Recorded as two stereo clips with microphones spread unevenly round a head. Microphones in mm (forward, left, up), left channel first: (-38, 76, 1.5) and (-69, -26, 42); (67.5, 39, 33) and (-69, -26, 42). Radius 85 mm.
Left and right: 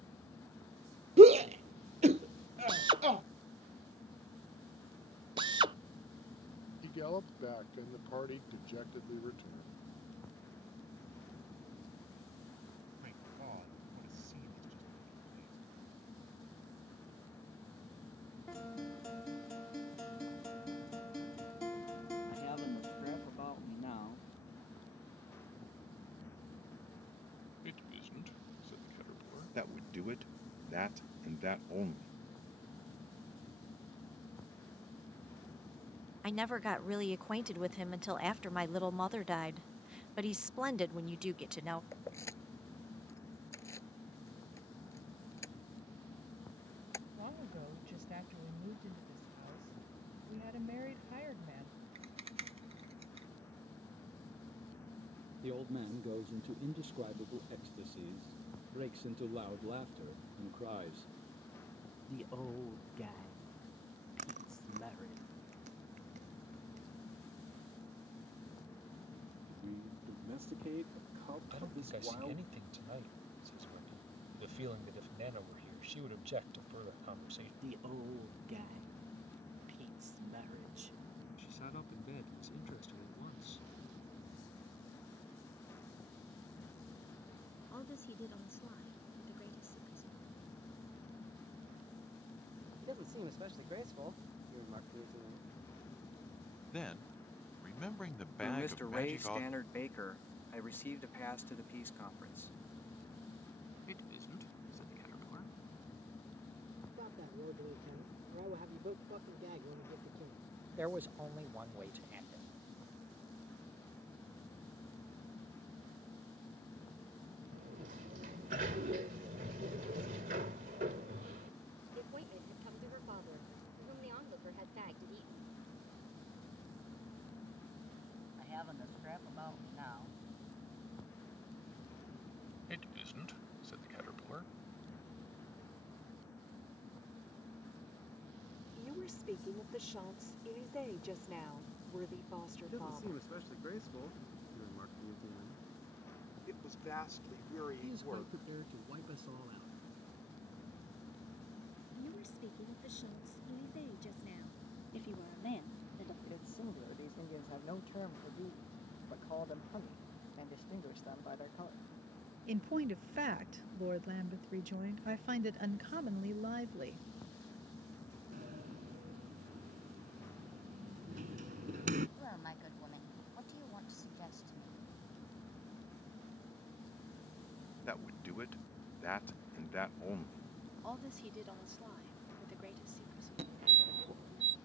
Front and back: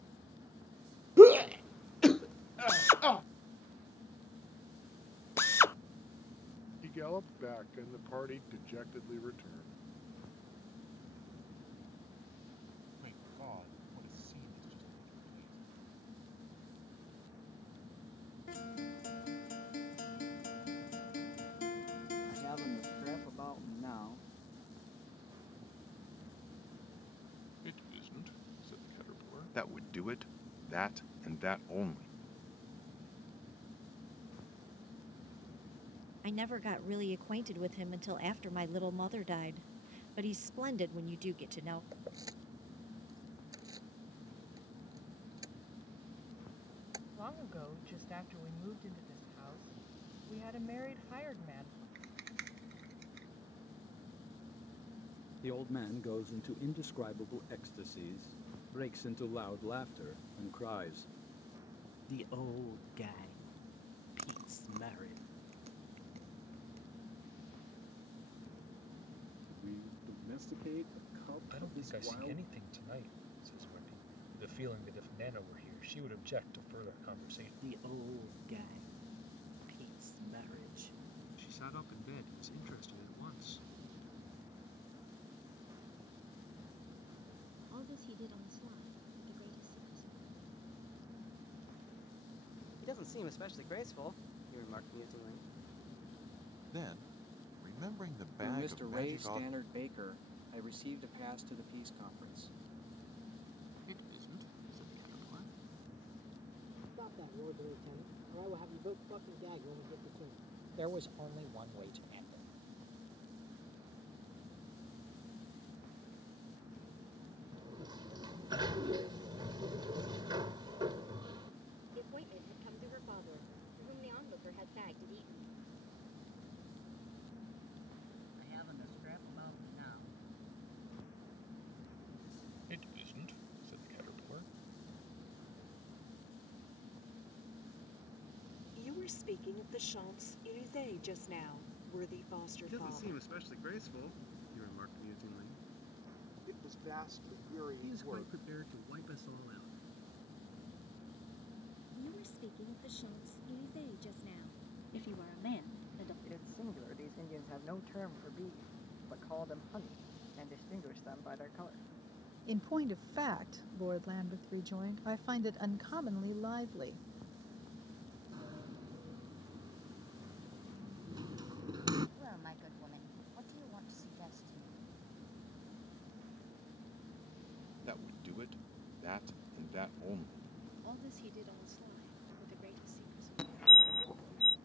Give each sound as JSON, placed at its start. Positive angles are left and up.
{"t": 1.2, "sound": "a shout", "azimuth_deg": -90}
{"t": 2.7, "sound": "a drill", "azimuth_deg": -45}
{"t": 6.8, "sound": "a man speaking", "azimuth_deg": 105}
{"t": 13.0, "sound": "a man speaking", "azimuth_deg": -100}
{"t": 18.5, "sound": "a guitar", "azimuth_deg": -10}
{"t": 22.3, "sound": "a man speaking", "azimuth_deg": 95}
{"t": 27.6, "sound": "a man speaking", "azimuth_deg": 85}
{"t": 29.6, "sound": "a man speaking", "azimuth_deg": -60}
{"t": 36.2, "sound": "a woman speaking", "azimuth_deg": 165}
{"t": 41.9, "sound": "keys jangling", "azimuth_deg": 140}
{"t": 47.2, "sound": "a woman speaking", "azimuth_deg": -75}
{"t": 52.0, "sound": "a rattle", "azimuth_deg": -140}
{"t": 55.4, "sound": "a man speaking", "azimuth_deg": -50}
{"t": 62.1, "sound": "a man speaking", "azimuth_deg": -10}
{"t": 64.2, "sound": "chewing", "azimuth_deg": -105}
{"t": 69.5, "sound": "a man speaking", "azimuth_deg": -135}
{"t": 71.5, "sound": "a man speaking", "azimuth_deg": -120}
{"t": 77.6, "sound": "a man speaking", "azimuth_deg": -120}
{"t": 81.4, "sound": "a man speaking", "azimuth_deg": 30}
{"t": 87.7, "sound": "a woman speaking", "azimuth_deg": 145}
{"t": 92.8, "sound": "a man speaking", "azimuth_deg": -35}
{"t": 96.7, "sound": "a man speaking", "azimuth_deg": 140}
{"t": 98.4, "sound": "a man speaking", "azimuth_deg": 145}
{"t": 103.9, "sound": "a man speaking", "azimuth_deg": 140}
{"t": 107.0, "sound": "a man speaking", "azimuth_deg": -95}
{"t": 110.8, "sound": "a man speaking", "azimuth_deg": 165}
{"t": 117.5, "sound": "a sliding door", "azimuth_deg": -90}
{"t": 122.0, "sound": "a woman speaking", "azimuth_deg": -110}
{"t": 128.4, "sound": "a man speaking", "azimuth_deg": -175}
{"t": 132.7, "sound": "a man speaking", "azimuth_deg": 165}
{"t": 138.8, "sound": "a woman speaking", "azimuth_deg": -20}
{"t": 142.7, "sound": "a man speaking", "azimuth_deg": 0}
{"t": 146.5, "sound": "a man speaking", "azimuth_deg": 140}
{"t": 147.8, "sound": "a man speaking", "azimuth_deg": -140}
{"t": 151.9, "sound": "a woman speaking", "azimuth_deg": 80}
{"t": 154.9, "sound": "a woman speaking", "azimuth_deg": 35}
{"t": 156.2, "sound": "a man speaking", "azimuth_deg": 105}
{"t": 162.5, "sound": "a woman speaking", "azimuth_deg": -90}
{"t": 168.3, "sound": "a sliding door", "azimuth_deg": -90}
{"t": 172.2, "sound": "a woman speaking", "azimuth_deg": 135}
{"t": 177.9, "sound": "a man speaking", "azimuth_deg": 150}
{"t": 180.8, "sound": "a woman speaking", "azimuth_deg": 175}
{"t": 183.4, "sound": "a fire alarm", "azimuth_deg": -55}